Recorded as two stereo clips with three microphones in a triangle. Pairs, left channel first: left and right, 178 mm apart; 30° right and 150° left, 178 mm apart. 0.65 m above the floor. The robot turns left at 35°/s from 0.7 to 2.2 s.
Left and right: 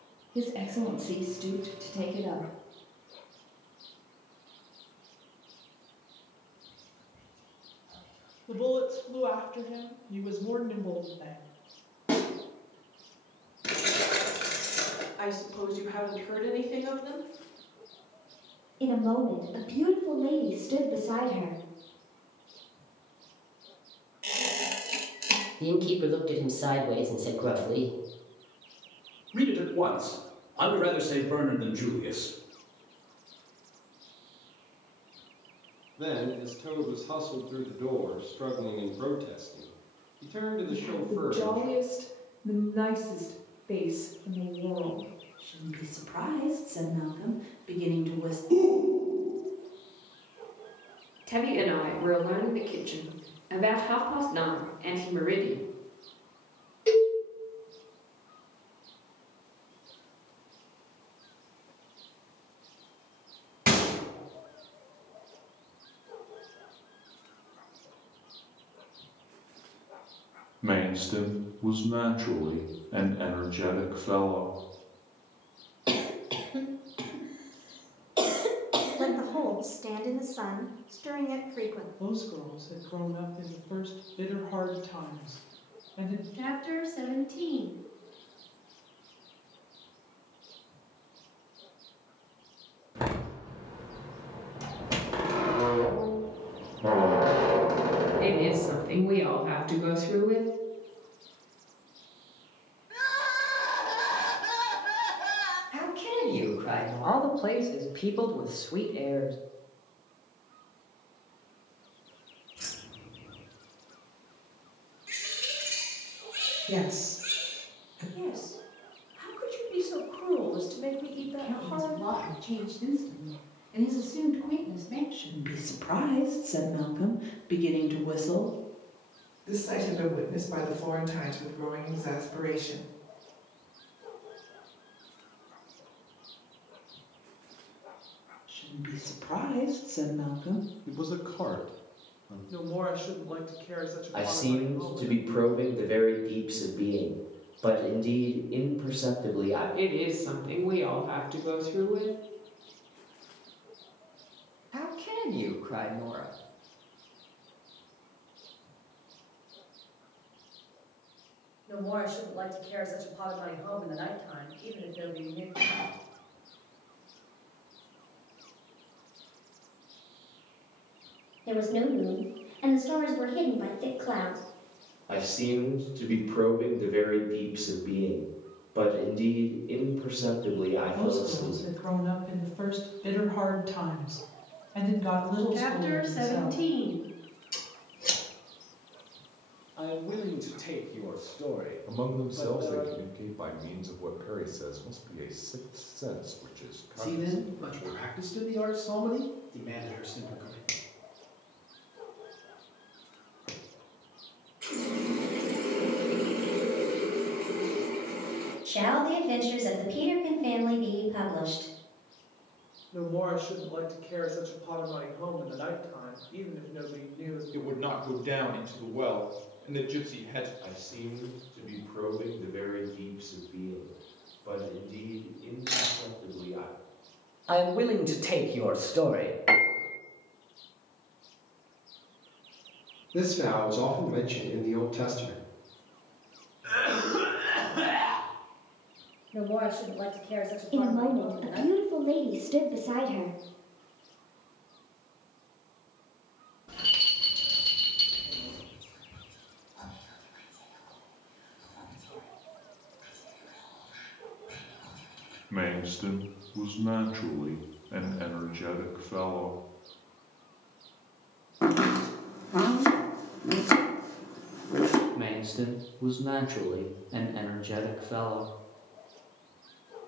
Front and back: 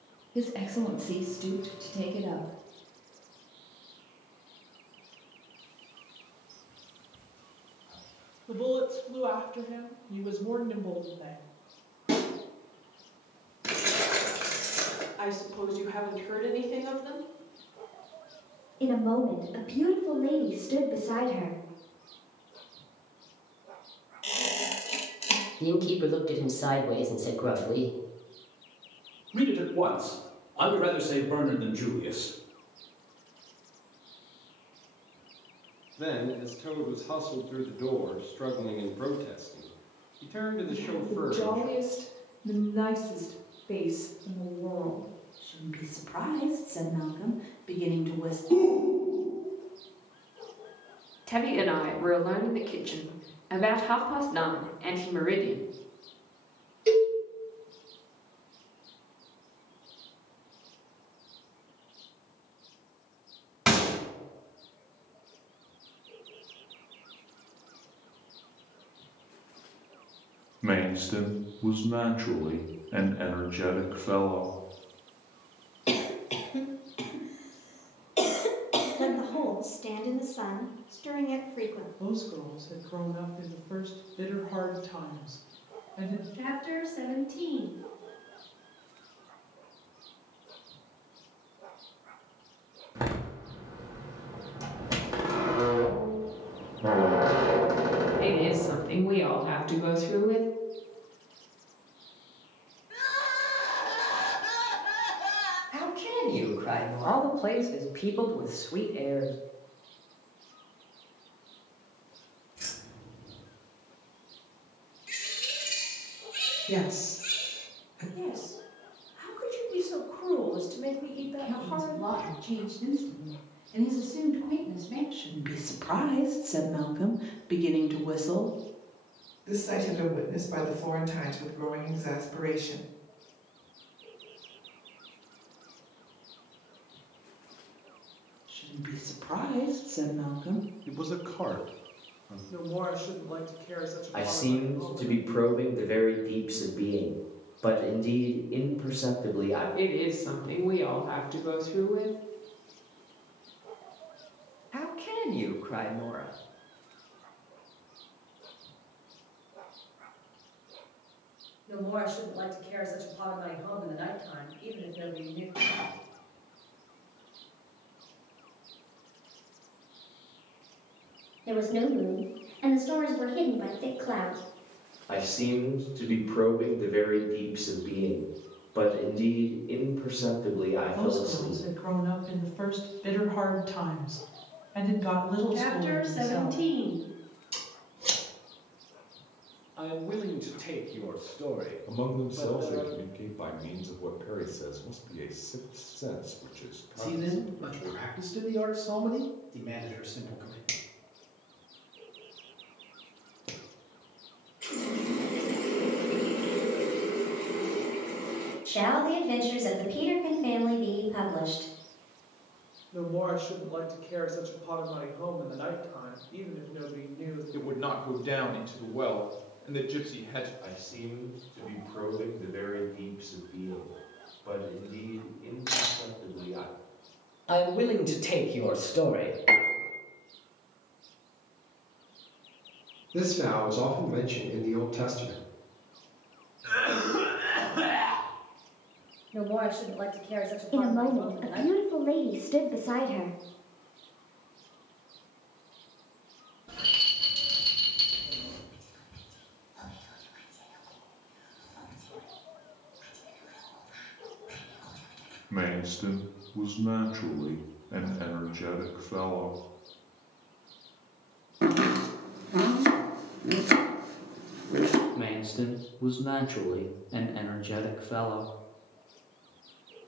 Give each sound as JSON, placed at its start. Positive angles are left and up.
{"t": 0.3, "sound": "a woman speaking", "azimuth_deg": -120, "distance_m": 0.6}
{"t": 6.7, "sound": "whispering", "azimuth_deg": -110, "distance_m": 1.5}
{"t": 8.5, "sound": "a woman speaking", "azimuth_deg": 110, "distance_m": 0.7}
{"t": 12.1, "sound": "a snare drum", "azimuth_deg": 170, "distance_m": 1.2}
{"t": 13.6, "sound": "keys jangling", "azimuth_deg": 75, "distance_m": 0.8}
{"t": 15.2, "sound": "a woman speaking", "azimuth_deg": 100, "distance_m": 1.2}
{"t": 18.8, "sound": "a woman speaking", "azimuth_deg": -60, "distance_m": 1.0}
{"t": 24.2, "sound": "a squeak", "azimuth_deg": -80, "distance_m": 0.6}
{"t": 25.6, "sound": "a woman speaking", "azimuth_deg": -75, "distance_m": 0.8}
{"t": 29.3, "sound": "a man speaking", "azimuth_deg": -155, "distance_m": 1.6}
{"t": 36.0, "sound": "a man speaking", "azimuth_deg": -90, "distance_m": 0.7}
{"t": 40.7, "sound": "a woman speaking", "azimuth_deg": 25, "distance_m": 0.9}
{"t": 45.4, "sound": "a woman speaking", "azimuth_deg": -110, "distance_m": 1.1}
{"t": 48.5, "sound": "a shout", "azimuth_deg": -110, "distance_m": 0.7}
{"t": 51.3, "sound": "a woman speaking", "azimuth_deg": -115, "distance_m": 1.0}
{"t": 56.9, "sound": "a cowbell", "azimuth_deg": 170, "distance_m": 2.0}
{"t": 63.7, "sound": "a gunshot", "azimuth_deg": -125, "distance_m": 1.5}
{"t": 70.6, "sound": "a man speaking", "azimuth_deg": -135, "distance_m": 0.7}
{"t": 75.9, "sound": "a cough", "azimuth_deg": -45, "distance_m": 0.6}
{"t": 79.0, "sound": "a woman speaking", "azimuth_deg": -25, "distance_m": 0.6}
{"t": 82.0, "sound": "a woman speaking", "azimuth_deg": 100, "distance_m": 0.9}
{"t": 86.3, "sound": "a woman speaking", "azimuth_deg": 120, "distance_m": 1.6}
{"t": 93.0, "sound": "a door slam", "azimuth_deg": -150, "distance_m": 0.8}
{"t": 98.2, "sound": "a woman speaking", "azimuth_deg": -75, "distance_m": 1.1}
{"t": 102.9, "sound": "crying", "azimuth_deg": 20, "distance_m": 0.6}
{"t": 105.7, "sound": "a woman speaking", "azimuth_deg": -140, "distance_m": 1.7}
{"t": 107.0, "sound": "a man speaking", "azimuth_deg": 35, "distance_m": 0.6}
{"t": 112.6, "sound": "keys jangling", "azimuth_deg": 180, "distance_m": 1.8}
{"t": 115.1, "sound": "a bird", "azimuth_deg": -15, "distance_m": 0.5}
{"t": 116.7, "sound": "a woman speaking", "azimuth_deg": -60, "distance_m": 0.7}
{"t": 118.2, "sound": "a woman speaking", "azimuth_deg": 35, "distance_m": 1.0}
{"t": 121.4, "sound": "a woman speaking", "azimuth_deg": 180, "distance_m": 1.7}
{"t": 125.1, "sound": "a woman speaking", "azimuth_deg": 65, "distance_m": 0.8}
{"t": 129.5, "sound": "a woman speaking", "azimuth_deg": 150, "distance_m": 1.8}
{"t": 138.5, "sound": "a woman speaking", "azimuth_deg": 105, "distance_m": 0.8}
{"t": 140.9, "sound": "a man speaking", "azimuth_deg": 65, "distance_m": 0.5}
{"t": 142.5, "sound": "a woman speaking", "azimuth_deg": 20, "distance_m": 0.6}
{"t": 144.1, "sound": "a man speaking", "azimuth_deg": -85, "distance_m": 1.0}
{"t": 149.8, "sound": "a woman speaking", "azimuth_deg": -75, "distance_m": 0.6}
{"t": 154.7, "sound": "a woman speaking", "azimuth_deg": -95, "distance_m": 0.5}
{"t": 161.7, "sound": "a woman speaking", "azimuth_deg": 160, "distance_m": 1.8}
{"t": 165.6, "sound": "a guitar", "azimuth_deg": -150, "distance_m": 1.0}
{"t": 171.5, "sound": "a woman speaking", "azimuth_deg": 135, "distance_m": 1.4}
{"t": 175.1, "sound": "a man speaking", "azimuth_deg": -95, "distance_m": 1.1}
{"t": 180.9, "sound": "a woman speaking", "azimuth_deg": 50, "distance_m": 1.5}
{"t": 185.5, "sound": "a woman speaking", "azimuth_deg": 115, "distance_m": 1.1}
{"t": 187.5, "sound": "scissors", "azimuth_deg": 100, "distance_m": 0.7}
{"t": 189.8, "sound": "a man speaking", "azimuth_deg": 90, "distance_m": 0.6}
{"t": 191.9, "sound": "a man speaking", "azimuth_deg": -40, "distance_m": 0.6}
{"t": 196.9, "sound": "a man speaking", "azimuth_deg": 130, "distance_m": 0.8}
{"t": 200.7, "sound": "a finger snap", "azimuth_deg": 155, "distance_m": 0.6}
{"t": 204.6, "sound": "a running tap", "azimuth_deg": -70, "distance_m": 0.8}
{"t": 208.7, "sound": "a woman speaking", "azimuth_deg": -105, "distance_m": 1.5}
{"t": 212.9, "sound": "a woman speaking", "azimuth_deg": 120, "distance_m": 1.2}
{"t": 217.5, "sound": "a man speaking", "azimuth_deg": -85, "distance_m": 0.7}
{"t": 220.6, "sound": "a man speaking", "azimuth_deg": -135, "distance_m": 1.8}
{"t": 225.7, "sound": "a camera shutter", "azimuth_deg": -105, "distance_m": 0.7}
{"t": 227.5, "sound": "a man speaking", "azimuth_deg": -15, "distance_m": 0.7}
{"t": 229.5, "sound": "a piano", "azimuth_deg": 175, "distance_m": 1.8}
{"t": 233.1, "sound": "a man speaking", "azimuth_deg": 135, "distance_m": 1.1}
{"t": 236.6, "sound": "a cough", "azimuth_deg": -155, "distance_m": 0.6}
{"t": 239.3, "sound": "a woman speaking", "azimuth_deg": 70, "distance_m": 0.8}
{"t": 240.7, "sound": "a woman speaking", "azimuth_deg": -100, "distance_m": 0.6}
{"t": 246.7, "sound": "a rattle", "azimuth_deg": -150, "distance_m": 1.0}
{"t": 248.7, "sound": "whispering", "azimuth_deg": 55, "distance_m": 1.0}
{"t": 255.5, "sound": "a man speaking", "azimuth_deg": -160, "distance_m": 0.6}
{"t": 261.6, "sound": "chopping", "azimuth_deg": 160, "distance_m": 0.5}
{"t": 265.1, "sound": "a man speaking", "azimuth_deg": -55, "distance_m": 0.6}